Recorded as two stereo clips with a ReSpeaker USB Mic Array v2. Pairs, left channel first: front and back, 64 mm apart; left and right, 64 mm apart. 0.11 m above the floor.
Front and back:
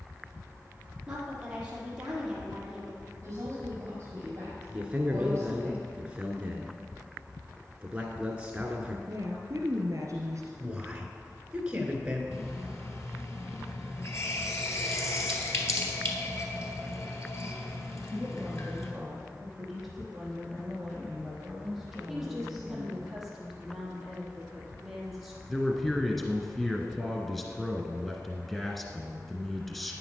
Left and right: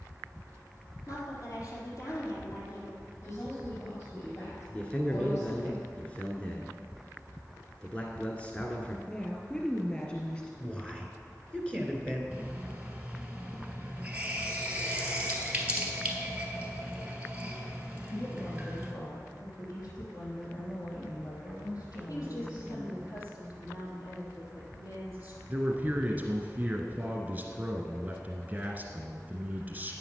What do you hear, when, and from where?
1.1 s a woman speaking: 110° left, 4 m
3.2 s a woman speaking: 135° left, 4.5 m
4.7 s a man speaking: 130° left, 1.1 m
9.1 s a woman speaking: 160° left, 3 m
10.6 s a man speaking: 135° left, 1.7 m
12.3 s a running tap: 25° right, 1.5 m
18.1 s a woman speaking: 95° left, 4 m
22.1 s a woman speaking: 95° left, 3.5 m
25.5 s a man speaking: 80° right, 1.5 m